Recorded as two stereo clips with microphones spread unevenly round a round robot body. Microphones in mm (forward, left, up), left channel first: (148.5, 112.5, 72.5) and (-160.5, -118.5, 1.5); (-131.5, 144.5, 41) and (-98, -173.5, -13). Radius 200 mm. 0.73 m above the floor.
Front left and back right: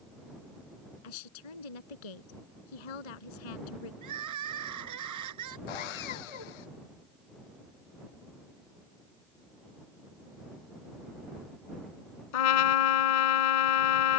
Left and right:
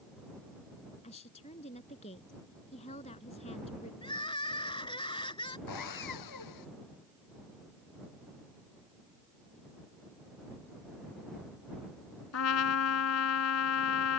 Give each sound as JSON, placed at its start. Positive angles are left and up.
{"t": 1.0, "sound": "a woman speaking", "azimuth_deg": 20}
{"t": 4.0, "sound": "crying", "azimuth_deg": 170}
{"t": 5.7, "sound": "sawing", "azimuth_deg": 50}
{"t": 12.3, "sound": "a trumpet", "azimuth_deg": 40}